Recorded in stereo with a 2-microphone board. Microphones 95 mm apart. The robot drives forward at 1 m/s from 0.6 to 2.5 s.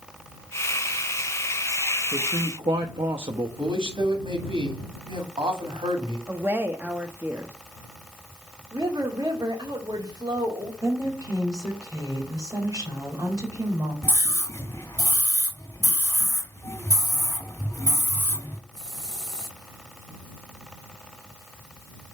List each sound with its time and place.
2.1 s a man speaking: 50° right (ahead or behind), 0.7 m; by 3.5 s 60° right (ahead or behind), 0.7 m
3.6 s a man speaking: 65° right (ahead or behind), 2 m
6.3 s a woman speaking: 20° right (ahead or behind), 0.6 m
8.7 s a woman speaking: 45° right (ahead or behind), 1.9 m
10.8 s a woman speaking: 35° right (ahead or behind), 2.5 m
14.0 s a scream: 35° left (ahead or behind), 1.4 m
18.7 s a hiss: 40° left (ahead or behind), 2.5 m